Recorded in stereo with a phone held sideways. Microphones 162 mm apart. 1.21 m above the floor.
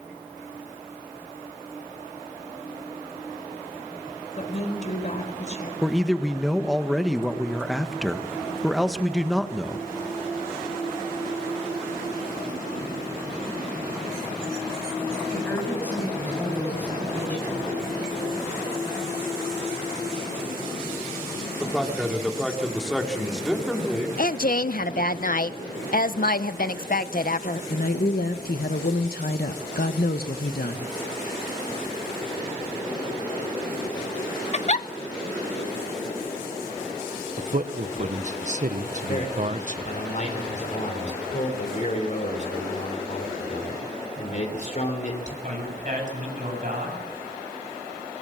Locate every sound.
4.3 s a woman speaking: 50° left (ahead or behind), 4 m
5.8 s a man speaking: centre (ahead or behind), 1.2 m
15.3 s a woman speaking: 10° left (ahead or behind), 9 m
21.6 s a man speaking: centre (ahead or behind), 2.5 m
24.2 s a woman speaking: 65° left (ahead or behind), 0.8 m
27.7 s a woman speaking: 70° left (ahead or behind), 1.1 m
34.5 s a giggle: 45° left (ahead or behind), 0.7 m
37.4 s a man speaking: 50° right (ahead or behind), 1.0 m
38.9 s a man speaking: 50° left (ahead or behind), 3.5 m
45.4 s a man speaking: 55° right (ahead or behind), 8 m